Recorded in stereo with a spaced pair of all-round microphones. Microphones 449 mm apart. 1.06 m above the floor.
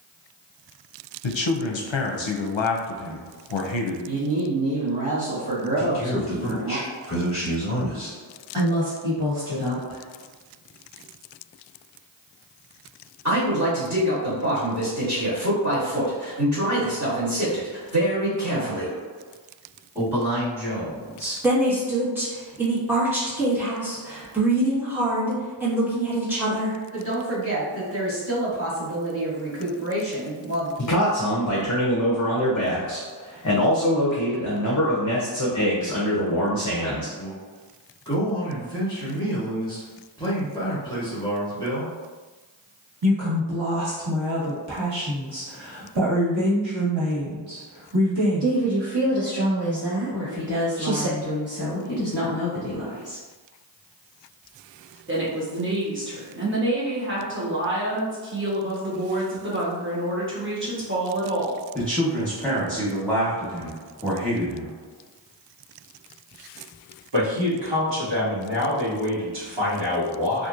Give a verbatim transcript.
The children's parents either laughed at him or hated him. You needn't even wrestle for grubs. Take care of the birch, for though she is honest, I must be bolstered up. I would like to dig up the bottom of this ditch here, foot by foot, and dry the stuff and sift it very carefully. Opaline Jones. Then they stood in the arched gatehouse, breathing hard and looking at each other. But don't forget that there is still a possibility of recuperation while... He caught some by turning them over on their backs, and also located a number of nests of eggs under the warm sand. Go on and finish your meal in this plain fireplace of ours, Bill. You can blast my other passions, but revenge remains. Revenge. David, you feel it as strongly as that? Or if he does lie said doing so, he does not know that he lies. Then it was the Navy's turn, and the Navy had to lie on its keel above the boards of the bunker in order to reach its ball at all. The children's parents either laughed at him or hated him. But he had come to them, and now they waited to find out why.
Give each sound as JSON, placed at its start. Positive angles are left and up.
{"t": 1.2, "sound": "a man speaking", "side_deg": 70, "distance_m": 0.6}
{"t": 4.1, "sound": "a man speaking", "side_deg": -50, "distance_m": 0.9}
{"t": 5.8, "sound": "a man speaking", "side_deg": 30, "distance_m": 1.3}
{"t": 8.5, "sound": "a woman speaking", "side_deg": -15, "distance_m": 1.9}
{"t": 13.2, "sound": "a man speaking", "side_deg": -35, "distance_m": 1.1}
{"t": 19.9, "sound": "a man speaking", "side_deg": -10, "distance_m": 1.9}
{"t": 21.4, "sound": "a woman speaking", "side_deg": -5, "distance_m": 1.1}
{"t": 26.9, "sound": "a woman speaking", "side_deg": -30, "distance_m": 1.1}
{"t": 30.8, "sound": "a man speaking", "side_deg": 40, "distance_m": 0.6}
{"t": 37.2, "sound": "a man speaking", "side_deg": 10, "distance_m": 1.3}
{"t": 43.0, "sound": "a woman speaking", "side_deg": -75, "distance_m": 1.4}
{"t": 48.4, "sound": "a woman speaking", "side_deg": -60, "distance_m": 0.9}
{"t": 50.1, "sound": "a woman speaking", "side_deg": 35, "distance_m": 1.4}
{"t": 55.1, "sound": "a woman speaking", "side_deg": -25, "distance_m": 0.9}
{"t": 61.8, "sound": "a man speaking", "side_deg": 0, "distance_m": 0.7}
{"t": 67.1, "sound": "a man speaking", "side_deg": -70, "distance_m": 1.3}